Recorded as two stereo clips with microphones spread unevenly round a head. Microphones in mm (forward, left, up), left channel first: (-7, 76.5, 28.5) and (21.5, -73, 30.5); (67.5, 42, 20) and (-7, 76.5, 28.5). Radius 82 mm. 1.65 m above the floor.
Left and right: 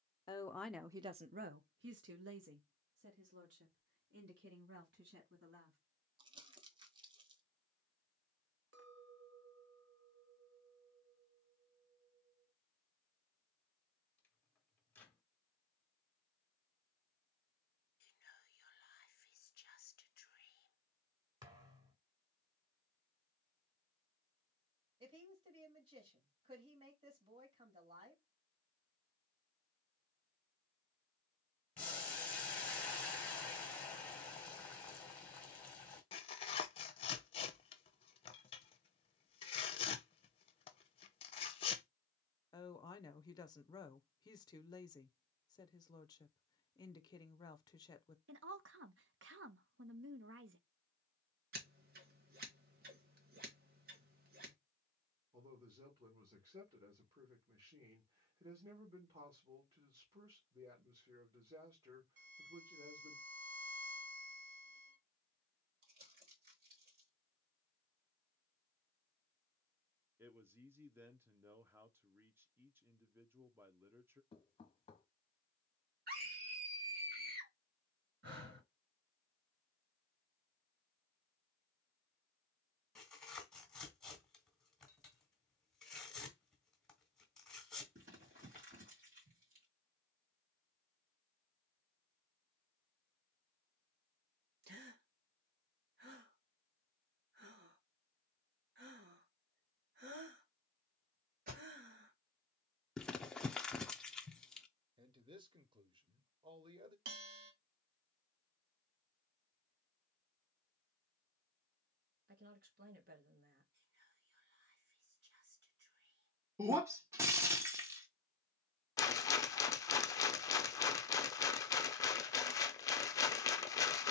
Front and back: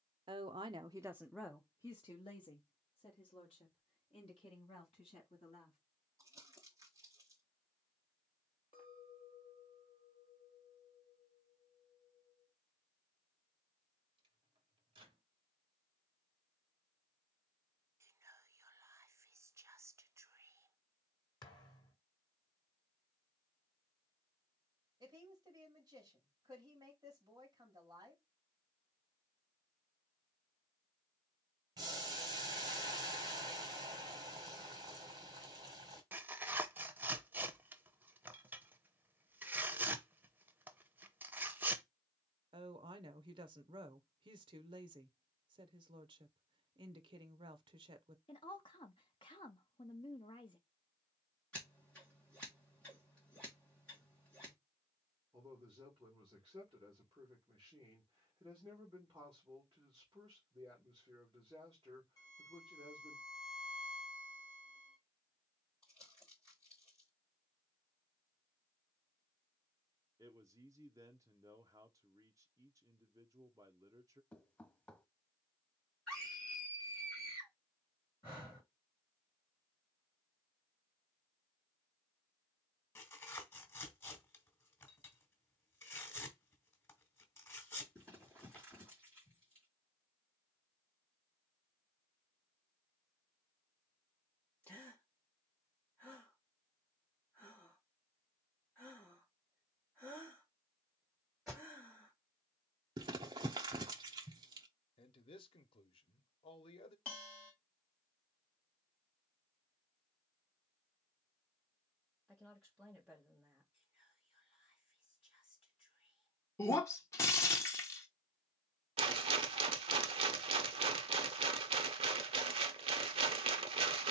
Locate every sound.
0.3 s a woman speaking: 165° left, 0.6 m; by 5.8 s 70° right, 3 m
6.2 s crumpling: 140° right, 0.7 m
8.7 s a clink: 90° right, 1.1 m
14.2 s a microwave: straight behind, 1.4 m
18.0 s whispering: 115° left, 0.5 m
21.4 s a thud: 25° right, 1.7 m
25.0 s a woman speaking: 135° right, 2 m
31.8 s boiling: straight behind, 2 m
36.1 s tearing paper: 120° left, 0.7 m
42.5 s a woman speaking: 165° left, 0.7 m
48.3 s a woman speaking: 80° right, 0.7 m
51.5 s scissors: 110° right, 1.4 m
55.3 s a man speaking: 135° right, 1.8 m
62.2 s a violin: 100° right, 1.1 m
65.8 s crumpling: 110° right, 3 m
70.2 s a man speaking: 155° right, 0.7 m
74.3 s knocking: 50° left, 0.7 m
76.1 s a scream: 110° right, 2 m
78.2 s breathing: 95° right, 3 m
83.0 s tearing paper: 20° left, 1.6 m
88.0 s crumpling: 110° right, 2.5 m
94.6 s a gasp: 105° right, 1.5 m
101.5 s an alarm: 115° right, 3 m
103.0 s crumpling: 175° right, 0.5 m
105.0 s a man speaking: 20° right, 1.0 m
107.0 s a bell: 110° right, 1.4 m
112.3 s a woman speaking: 115° right, 1.6 m
113.7 s whispering: 65° right, 2.5 m
116.6 s breaking glass: 30° right, 0.8 m
119.0 s a rattle: 170° left, 0.6 m